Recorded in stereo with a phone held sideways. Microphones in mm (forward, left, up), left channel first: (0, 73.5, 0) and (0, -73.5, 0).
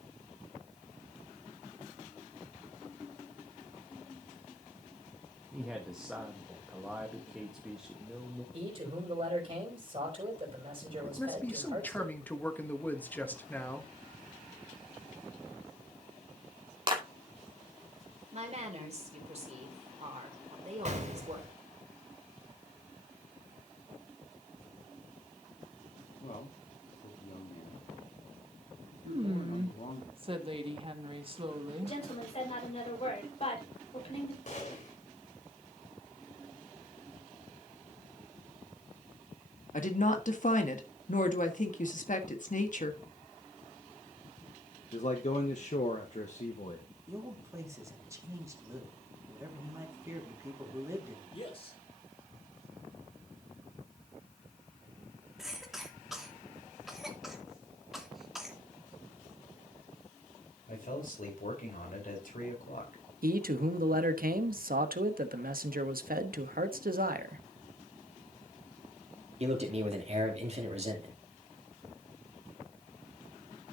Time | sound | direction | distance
5.5 | a man speaking | 5° right (ahead or behind) | 1.3 m
8.5 | a man speaking | 40° right (ahead or behind) | 4 m
11.0 | a man speaking | 10° left (ahead or behind) | 1.4 m
16.9 | a clap | 35° right (ahead or behind) | 2 m
18.3 | a woman speaking | 50° right (ahead or behind) | 3.5 m
20.9 | an explosion | 50° right (ahead or behind) | 1.4 m
26.2 | a man speaking | 60° left (ahead or behind) | 1.9 m
29.1 | a woman speaking | 40° right (ahead or behind) | 1.6 m
31.8 | a woman speaking | 45° left (ahead or behind) | 5 m
34.5 | a gunshot | 55° left (ahead or behind) | 4.5 m
39.7 | a woman speaking | 60° left (ahead or behind) | 1.5 m
44.9 | a man speaking | 55° left (ahead or behind) | 1.0 m
47.1 | a man speaking | 20° right (ahead or behind) | 2 m
51.3 | a man speaking | 40° left (ahead or behind) | 1.7 m
55.4 | a cough | centre (ahead or behind) | 2.5 m
60.7 | a man speaking | 70° left (ahead or behind) | 4 m
63.2 | a man speaking | 80° right | 1.1 m
69.4 | a man speaking | 45° right (ahead or behind) | 2.5 m